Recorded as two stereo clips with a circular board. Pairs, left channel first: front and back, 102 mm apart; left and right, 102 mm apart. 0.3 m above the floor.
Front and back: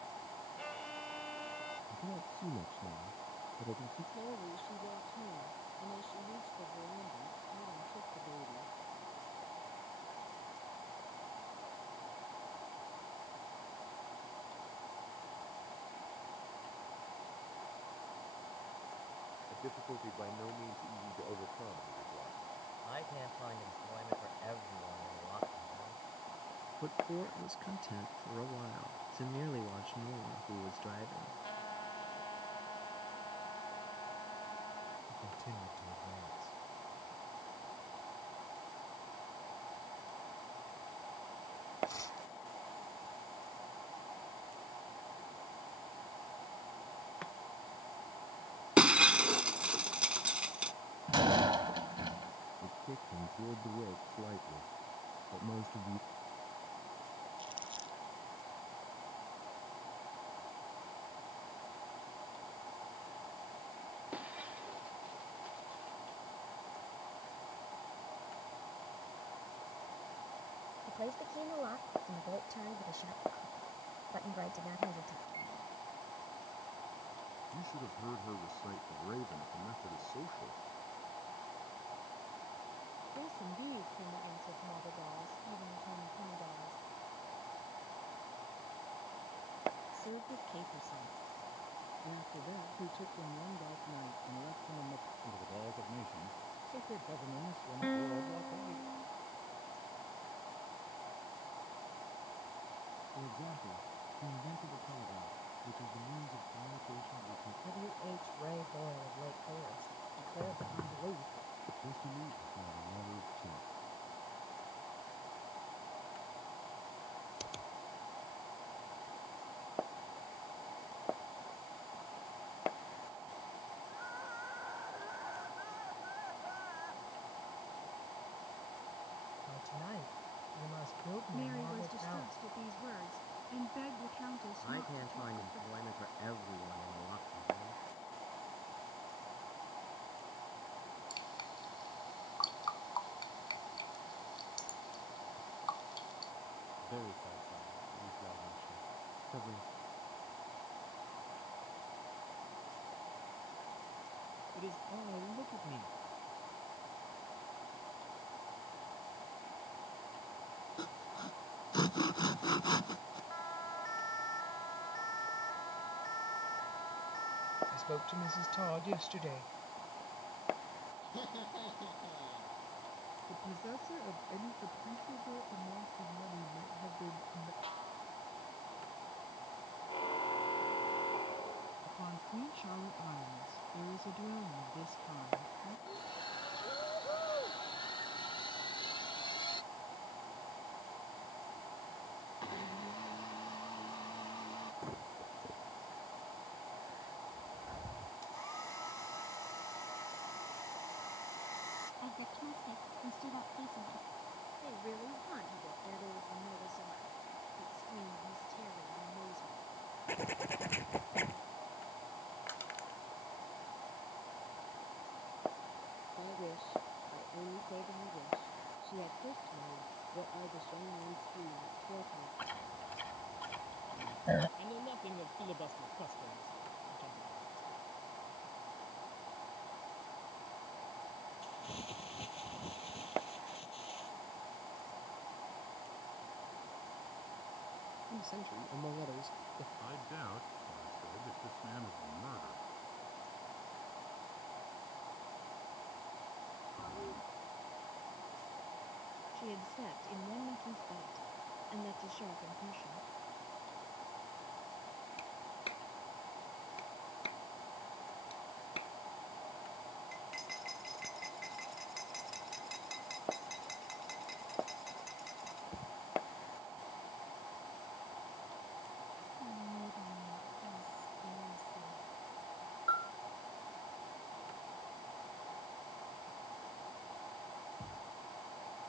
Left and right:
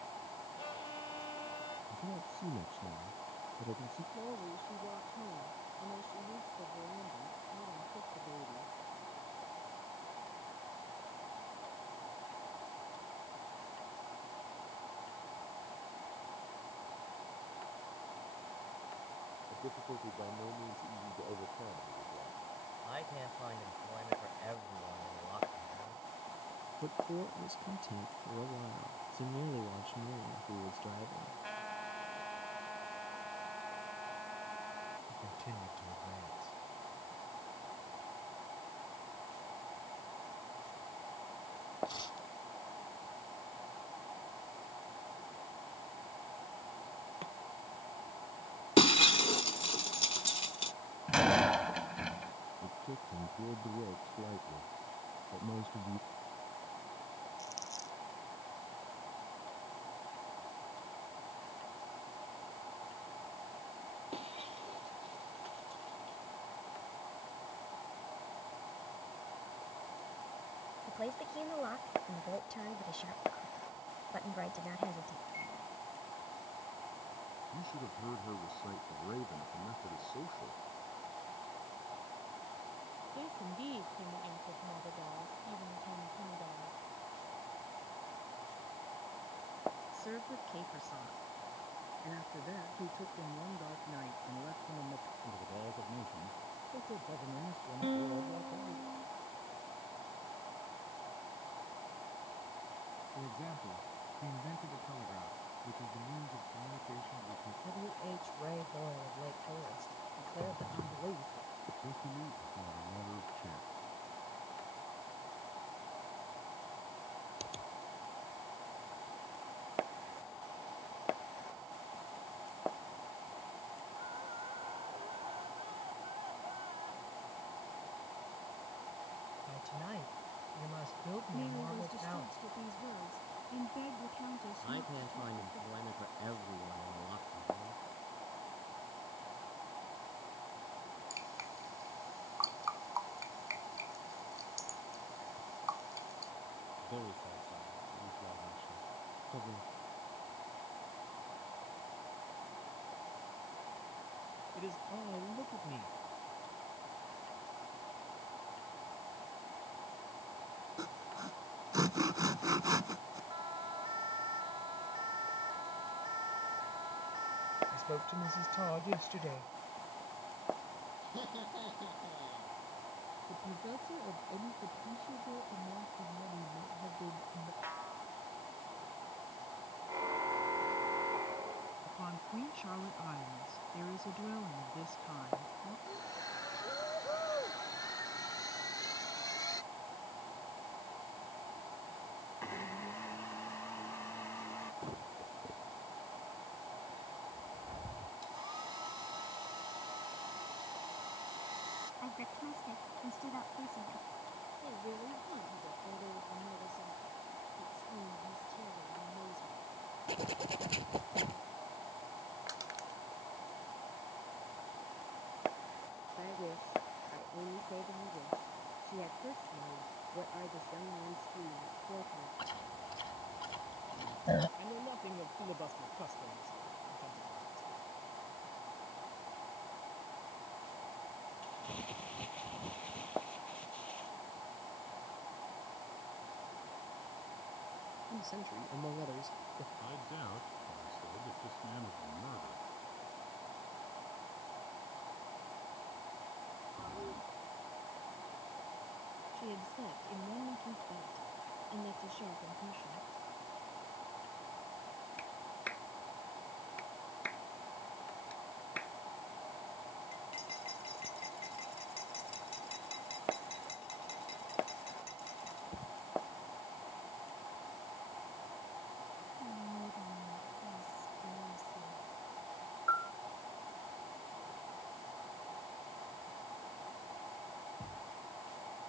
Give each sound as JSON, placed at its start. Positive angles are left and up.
{"t": 0.6, "sound": "a violin", "azimuth_deg": 75}
{"t": 1.9, "sound": "a man speaking", "azimuth_deg": -75}
{"t": 4.1, "sound": "a woman speaking", "azimuth_deg": -20}
{"t": 19.5, "sound": "a man speaking", "azimuth_deg": -75}
{"t": 22.8, "sound": "a man speaking", "azimuth_deg": -35}
{"t": 26.8, "sound": "a man speaking", "azimuth_deg": -100}
{"t": 31.4, "sound": "a trumpet", "azimuth_deg": -5}
{"t": 35.1, "sound": "a man speaking", "azimuth_deg": -20}
{"t": 41.9, "sound": "tearing paper", "azimuth_deg": 55}
{"t": 47.2, "sound": "chopping", "azimuth_deg": -85}
{"t": 48.8, "sound": "breaking glass", "azimuth_deg": 100}
{"t": 51.1, "sound": "a door slam", "azimuth_deg": -170}
{"t": 52.6, "sound": "a man speaking", "azimuth_deg": -120}
{"t": 57.4, "sound": "crumpling", "azimuth_deg": 145}
{"t": 64.1, "sound": "breaking glass", "azimuth_deg": -105}
{"t": 70.9, "sound": "a woman speaking", "azimuth_deg": 165}
{"t": 75.3, "sound": "a microwave", "azimuth_deg": -35}
{"t": 77.5, "sound": "a man speaking", "azimuth_deg": 50}
{"t": 83.2, "sound": "a woman speaking", "azimuth_deg": -125}
{"t": 89.9, "sound": "a woman speaking", "azimuth_deg": -5}
{"t": 92.0, "sound": "a man speaking", "azimuth_deg": -25}
{"t": 95.2, "sound": "a man speaking", "azimuth_deg": -100}
{"t": 97.8, "sound": "a guitar", "azimuth_deg": -75}
{"t": 103.2, "sound": "a man speaking", "azimuth_deg": 15}
{"t": 107.6, "sound": "a woman speaking", "azimuth_deg": 15}
{"t": 110.4, "sound": "knocking", "azimuth_deg": -105}
{"t": 111.8, "sound": "a man speaking", "azimuth_deg": 165}
{"t": 117.4, "sound": "a finger snap", "azimuth_deg": -90}
{"t": 123.9, "sound": "crying", "azimuth_deg": -115}
{"t": 129.5, "sound": "a woman speaking", "azimuth_deg": -15}
{"t": 131.3, "sound": "a woman speaking", "azimuth_deg": 80}
{"t": 134.6, "sound": "a man speaking", "azimuth_deg": -55}
{"t": 141.1, "sound": "dripping", "azimuth_deg": -35}
{"t": 146.8, "sound": "a man speaking", "azimuth_deg": -110}
{"t": 154.6, "sound": "a man speaking", "azimuth_deg": 175}
{"t": 160.8, "sound": "sawing", "azimuth_deg": -40}
{"t": 163.3, "sound": "a siren", "azimuth_deg": -55}
{"t": 167.7, "sound": "a woman speaking", "azimuth_deg": 110}
{"t": 171.0, "sound": "laughter", "azimuth_deg": -45}
{"t": 173.3, "sound": "a woman speaking", "azimuth_deg": -60}
{"t": 177.6, "sound": "a snare drum", "azimuth_deg": -160}
{"t": 179.9, "sound": "a car horn", "azimuth_deg": -35}
{"t": 181.8, "sound": "a woman speaking", "azimuth_deg": 10}
{"t": 185.9, "sound": "a splash", "azimuth_deg": 35}
{"t": 192.4, "sound": "a blender", "azimuth_deg": 30}
{"t": 194.8, "sound": "breathing", "azimuth_deg": -125}
{"t": 198.2, "sound": "a hair dryer", "azimuth_deg": -55}
{"t": 202.0, "sound": "a woman speaking", "azimuth_deg": 30}
{"t": 204.6, "sound": "a woman speaking", "azimuth_deg": -90}
{"t": 210.1, "sound": "a zipper", "azimuth_deg": -65}
{"t": 212.5, "sound": "crushing", "azimuth_deg": -55}
{"t": 216.2, "sound": "a woman speaking", "azimuth_deg": -30}
{"t": 222.4, "sound": "chewing", "azimuth_deg": 65}
{"t": 224.6, "sound": "a man speaking", "azimuth_deg": -30}
{"t": 231.4, "sound": "crumpling", "azimuth_deg": 10}
{"t": 238.1, "sound": "a man speaking", "azimuth_deg": -140}
{"t": 239.8, "sound": "a man speaking", "azimuth_deg": 115}
{"t": 246.8, "sound": "a toilet flushing", "azimuth_deg": -50}
{"t": 249.3, "sound": "a woman speaking", "azimuth_deg": -95}
{"t": 255.2, "sound": "a clap", "azimuth_deg": 15}
{"t": 260.1, "sound": "cutlery clinking", "azimuth_deg": 90}
{"t": 265.7, "sound": "a thud", "azimuth_deg": -65}
{"t": 269.4, "sound": "whispering", "azimuth_deg": -145}
{"t": 272.9, "sound": "a bell", "azimuth_deg": 30}
{"t": 277.8, "sound": "a thud", "azimuth_deg": 160}